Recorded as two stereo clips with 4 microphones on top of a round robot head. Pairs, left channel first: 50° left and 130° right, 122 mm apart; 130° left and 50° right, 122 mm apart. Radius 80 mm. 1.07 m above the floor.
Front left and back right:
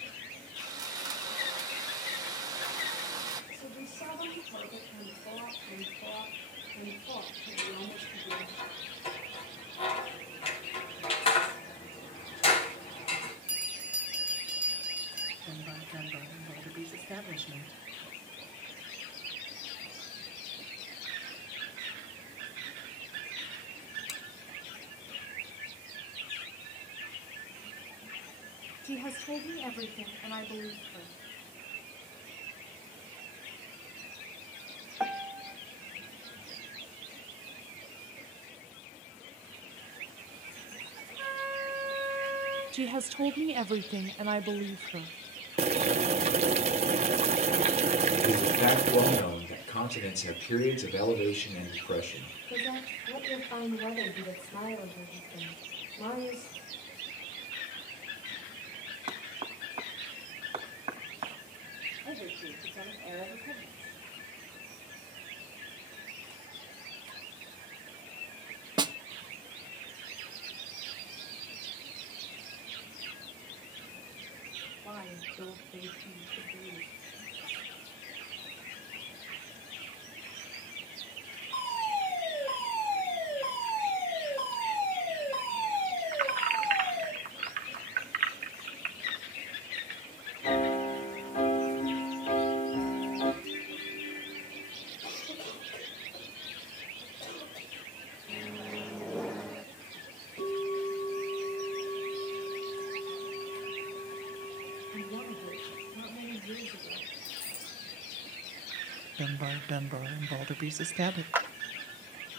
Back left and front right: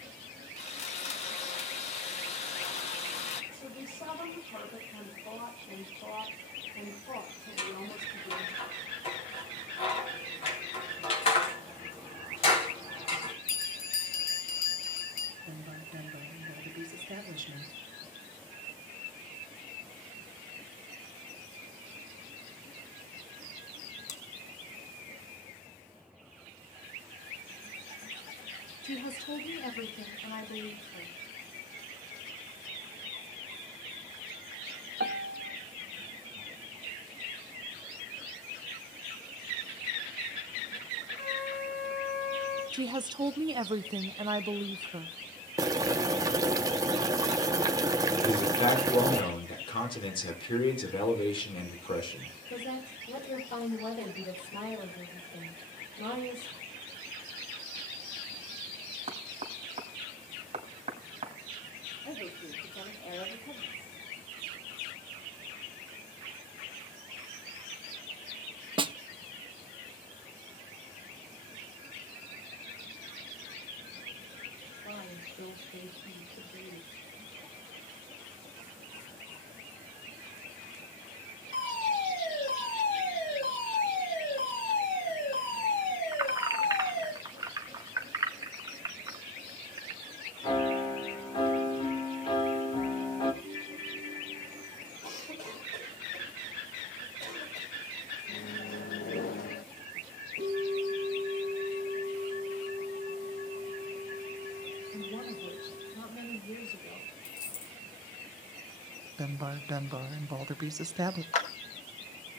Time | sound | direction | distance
0.6 | sawing | 165° left | 1.5 m
3.5 | a woman speaking | 85° left | 4.5 m
7.6 | scissors | 90° left | 4 m
13.5 | a bell | 145° left | 3.5 m
15.4 | a woman speaking | 60° right | 2.5 m
24.1 | chewing | 140° left | 2 m
28.8 | a woman speaking | 120° left | 2 m
35.0 | a piano | 50° right | 0.9 m
41.2 | a flute | 160° left | 7.5 m
42.7 | a woman speaking | 100° right | 0.5 m
45.6 | boiling | 105° right | 0.6 m
48.2 | a man speaking | 80° left | 3 m
52.5 | a woman speaking | 110° left | 4.5 m
59.1 | knocking | 90° right | 1.5 m
62.0 | a woman speaking | straight behind | 2.0 m
68.8 | a snare drum | 85° right | 0.6 m
74.8 | a woman speaking | 135° left | 3 m
81.5 | a fire alarm | 125° left | 9.5 m
86.1 | keys jangling | 110° right | 1.1 m
90.4 | a piano | 80° left | 2 m
93.4 | a ringtone | 65° left | 4 m
95.0 | a cough | 105° left | 7 m
98.3 | a microwave | 135° left | 0.6 m
100.4 | a bell | 125° left | 6.5 m
104.9 | a woman speaking | 80° left | 5 m
107.2 | a dropped coin | 105° left | 4 m
109.2 | a woman speaking | 110° right | 0.6 m
111.3 | a clap | 155° left | 1.7 m